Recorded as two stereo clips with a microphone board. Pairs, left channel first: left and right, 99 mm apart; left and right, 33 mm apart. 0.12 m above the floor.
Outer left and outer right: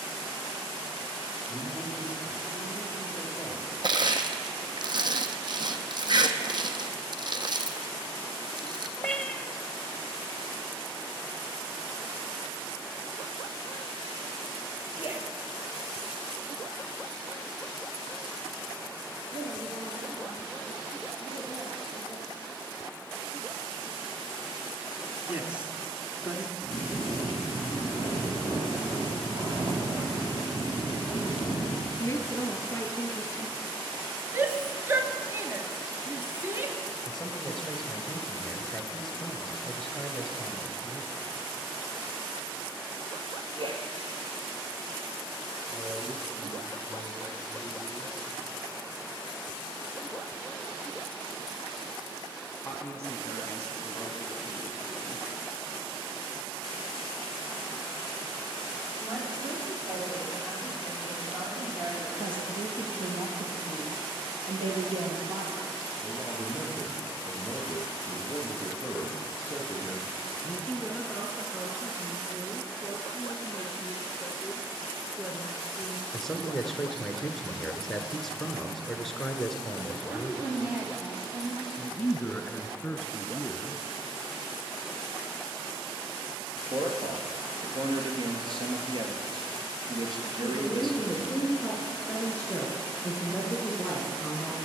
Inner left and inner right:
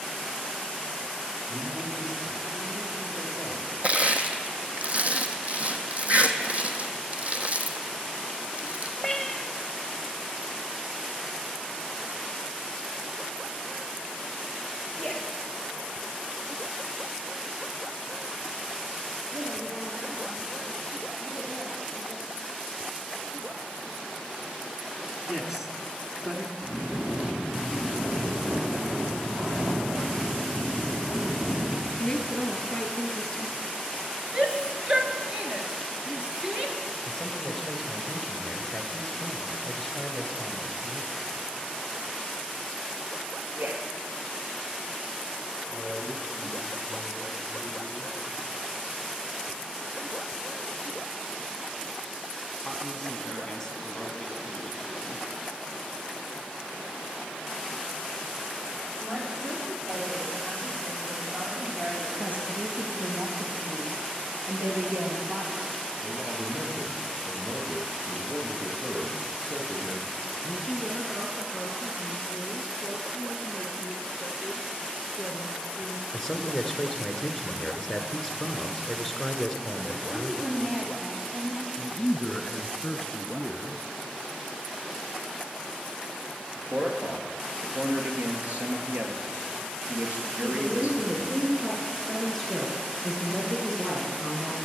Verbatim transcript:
Yes, got it. This girl is quite interesting. This jerk penis, you see it? And something that shows my attention here is that this film I described as follows. And then again, back. We all remember the murder before it occurred, several years. Making the other And something that strikes my attention here is that these pronouns are described as almost eager and thirsty years. Four o'clock, the corner between San Diego. With the jury is the mother is life on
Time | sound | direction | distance
1.5 | a man speaking | 10° right (ahead or behind) | 3 m
3.8 | crushing | 50° right (ahead or behind) | 1.1 m
9.0 | a cat meowing | 15° left (ahead or behind) | 1.0 m
15.0 | a man speaking | 15° right (ahead or behind) | 1.6 m
19.3 | a woman speaking | 15° right (ahead or behind) | 2.5 m
25.2 | a man speaking | 10° right (ahead or behind) | 1.4 m
26.6 | snoring | 25° right (ahead or behind) | 4 m
32.0 | a woman speaking | 25° left (ahead or behind) | 1.6 m
34.3 | a shout | 25° right (ahead or behind) | 1.8 m
37.0 | a man speaking | 5° left (ahead or behind) | 2 m
43.5 | a man speaking | 60° right (ahead or behind) | 3 m
45.7 | a man speaking | 5° left (ahead or behind) | 5 m
52.6 | a man speaking | 15° left (ahead or behind) | 2.5 m
59.0 | a woman speaking | 20° right (ahead or behind) | 6.5 m
62.2 | a woman speaking | 60° right (ahead or behind) | 3.5 m
66.0 | a man speaking | 15° left (ahead or behind) | 4.5 m
70.7 | a woman speaking | 5° left (ahead or behind) | 2 m
76.1 | a man speaking | 5° left (ahead or behind) | 1.5 m
80.1 | a woman speaking | 25° right (ahead or behind) | 3 m
81.8 | a man speaking | 15° left (ahead or behind) | 1.5 m
86.6 | a man speaking | 50° right (ahead or behind) | 2.5 m
90.4 | a woman speaking | 10° left (ahead or behind) | 4.5 m